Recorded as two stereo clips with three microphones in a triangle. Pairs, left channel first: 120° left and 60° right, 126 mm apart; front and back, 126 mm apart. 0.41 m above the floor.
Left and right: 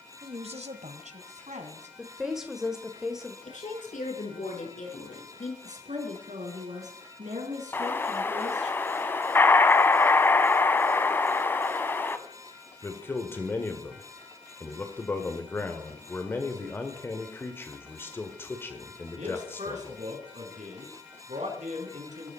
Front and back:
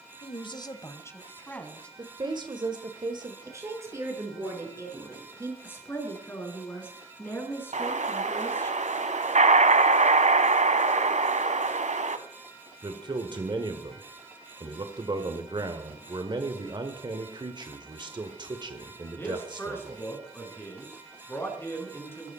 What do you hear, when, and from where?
0.2 s a woman speaking: 25° right, 1.3 m; by 1.9 s 80° right, 3 m
2.0 s a woman speaking: 145° right, 1.5 m
3.5 s a woman speaking: 115° left, 5 m
5.6 s a woman speaking: 70° right, 4.5 m
7.7 s an explosion: 165° right, 1.2 m
12.8 s a man speaking: straight behind, 1.7 m
19.2 s a man speaking: 70° right, 4.5 m